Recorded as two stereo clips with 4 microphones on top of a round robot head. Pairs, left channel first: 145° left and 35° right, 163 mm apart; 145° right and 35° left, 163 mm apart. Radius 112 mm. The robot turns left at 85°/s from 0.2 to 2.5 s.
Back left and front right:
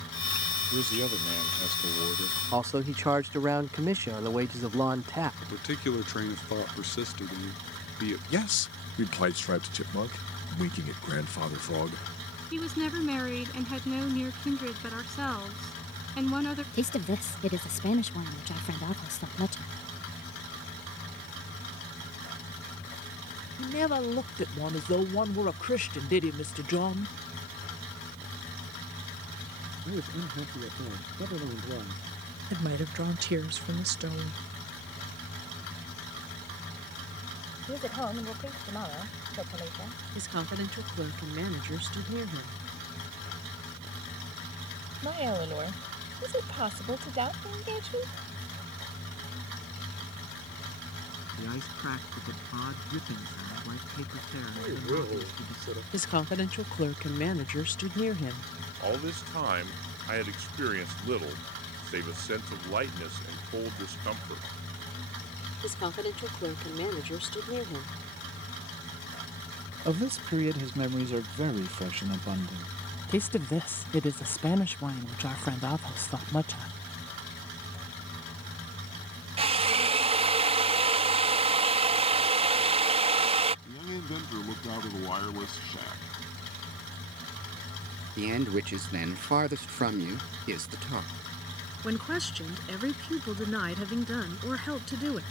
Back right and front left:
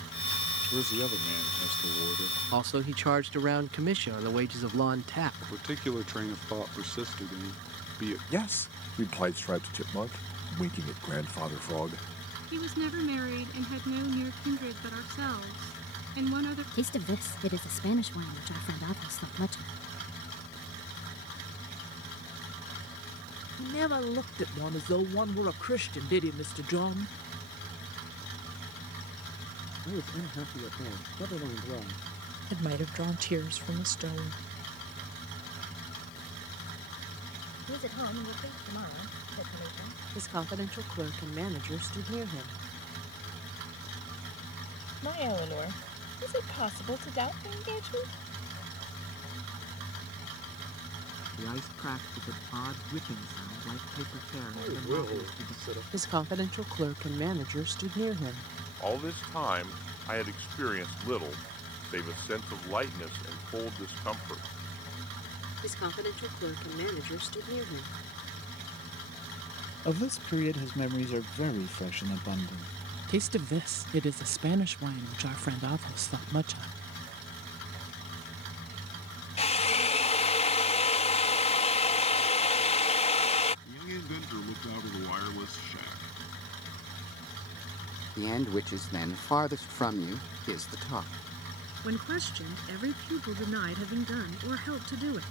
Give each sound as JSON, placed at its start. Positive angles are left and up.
{"t": 0.7, "sound": "a man speaking", "azimuth_deg": -60}
{"t": 2.5, "sound": "a man speaking", "azimuth_deg": 40}
{"t": 5.4, "sound": "a man speaking", "azimuth_deg": 120}
{"t": 8.3, "sound": "a man speaking", "azimuth_deg": 135}
{"t": 12.5, "sound": "a woman speaking", "azimuth_deg": 60}
{"t": 16.7, "sound": "a woman speaking", "azimuth_deg": -165}
{"t": 23.6, "sound": "a woman speaking", "azimuth_deg": -170}
{"t": 29.9, "sound": "a man speaking", "azimuth_deg": -80}
{"t": 32.5, "sound": "a woman speaking", "azimuth_deg": -5}
{"t": 37.7, "sound": "a woman speaking", "azimuth_deg": -135}
{"t": 40.1, "sound": "a woman speaking", "azimuth_deg": -40}
{"t": 45.0, "sound": "a woman speaking", "azimuth_deg": -95}
{"t": 51.4, "sound": "a man speaking", "azimuth_deg": 140}
{"t": 54.5, "sound": "a man speaking", "azimuth_deg": -5}
{"t": 55.9, "sound": "a woman speaking", "azimuth_deg": 105}
{"t": 58.8, "sound": "a man speaking", "azimuth_deg": -65}
{"t": 65.6, "sound": "a woman speaking", "azimuth_deg": -155}
{"t": 69.8, "sound": "a man speaking", "azimuth_deg": -90}
{"t": 73.1, "sound": "a woman speaking", "azimuth_deg": 65}
{"t": 79.4, "sound": "a drill", "azimuth_deg": -90}
{"t": 83.7, "sound": "a man speaking", "azimuth_deg": -150}
{"t": 88.2, "sound": "a man speaking", "azimuth_deg": -75}
{"t": 91.8, "sound": "a woman speaking", "azimuth_deg": 55}